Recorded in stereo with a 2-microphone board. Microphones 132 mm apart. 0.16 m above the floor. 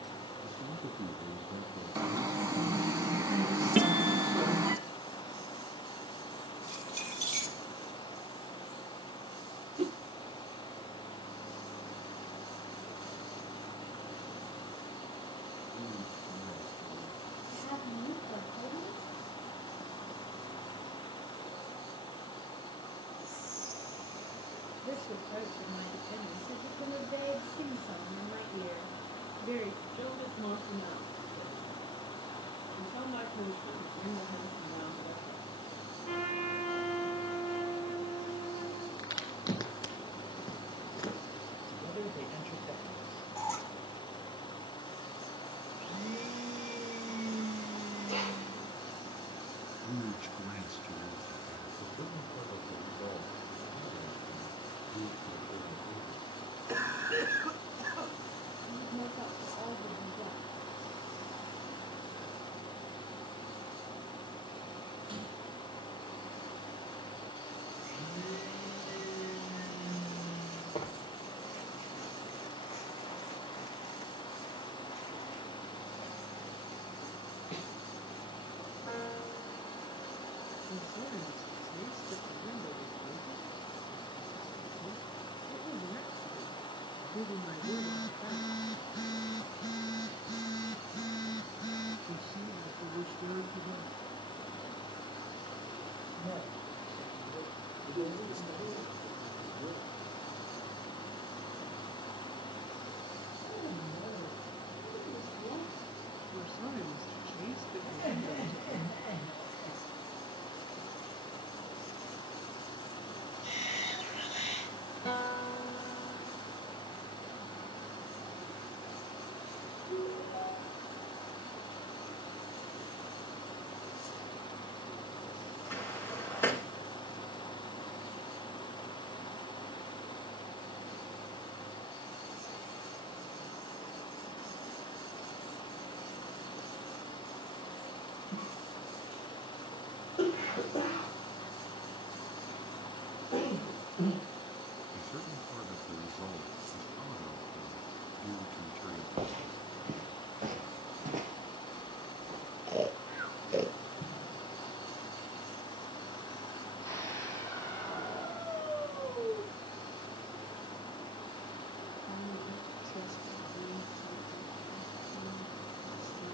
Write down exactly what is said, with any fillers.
This reproach of my dependence has become a vague sing-song in my ear. Very still this motion now, said she. And tell my coachman to bring the hansom down to the house. Together they entered the house. Scrooge glanced towards the car. The wooden part of the revolver. Make up for all that you've done. Considering its taste that the window was open, it was an accident. Give you my word on that. You see after we're staring to them? No. The window is never open. Oh no. It was locked. We're sorry, Mister Chase, but the window is open.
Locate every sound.
0.4 s a man speaking: 45° right (ahead or behind), 1.8 m
1.9 s an alarm: 25° right (ahead or behind), 0.9 m
3.8 s a guitar: 75° right (ahead or behind), 1.2 m
6.7 s keys jangling: 70° left (ahead or behind), 4.5 m
9.8 s a whoosh: 50° right (ahead or behind), 0.5 m
15.7 s a man speaking: 25° right (ahead or behind), 5 m
17.5 s a woman speaking: 65° left (ahead or behind), 4.5 m
23.2 s whispering: 30° right (ahead or behind), 1.6 m
24.8 s a woman speaking: 25° right (ahead or behind), 3 m
29.9 s a woman speaking: 70° left (ahead or behind), 4.5 m
36.0 s a trumpet: 60° left (ahead or behind), 3 m
39.0 s a crack: 30° left (ahead or behind), 2.5 m
41.7 s a man speaking: 5° right (ahead or behind), 3 m
43.4 s a squeak: 20° left (ahead or behind), 1.1 m
45.7 s a blender: 70° right (ahead or behind), 0.5 m
48.1 s breathing: 55° left (ahead or behind), 3.5 m
49.8 s a man speaking: 5° right (ahead or behind), 1.4 m
51.8 s a man speaking: 50° left (ahead or behind), 7 m
56.7 s a cough: 20° right (ahead or behind), 1.8 m
58.7 s a woman speaking: 10° right (ahead or behind), 5 m
65.1 s a gunshot: 40° right (ahead or behind), 1.9 m
67.8 s a blender: 75° left (ahead or behind), 4.5 m
70.8 s tearing paper: 55° left (ahead or behind), 2.5 m
77.5 s a snare drum: 60° left (ahead or behind), 3 m
78.9 s a piano: 30° left (ahead or behind), 6 m
80.7 s a woman speaking: 25° left (ahead or behind), 2.5 m
87.5 s a phone buzzing: 30° left (ahead or behind), 0.8 m
92.1 s a man speaking: 40° right (ahead or behind), 1.7 m
96.2 s a man speaking: centre (ahead or behind), 6.5 m
97.8 s a man speaking: 45° right (ahead or behind), 4 m
103.4 s a woman speaking: 75° left (ahead or behind), 5 m
106.3 s a woman speaking: 10° right (ahead or behind), 1.9 m
107.8 s laughter: 75° left (ahead or behind), 4 m
113.4 s a shout: 55° left (ahead or behind), 5 m
115.0 s a guitar: 40° left (ahead or behind), 4.5 m
119.9 s a ringtone: 75° left (ahead or behind), 3 m
125.7 s a sliding door: 20° left (ahead or behind), 2.5 m
138.3 s a cough: 50° left (ahead or behind), 8.5 m
144.9 s a man speaking: 5° right (ahead or behind), 1.1 m
149.2 s footsteps: 50° right (ahead or behind), 1.4 m; by 152.5 s 60° right (ahead or behind), 3.5 m
152.7 s snoring: 20° right (ahead or behind), 0.8 m
154.0 s an explosion: 65° left (ahead or behind), 3 m
156.8 s a scream: 20° left (ahead or behind), 7 m
162.1 s a man speaking: 80° left, 6 m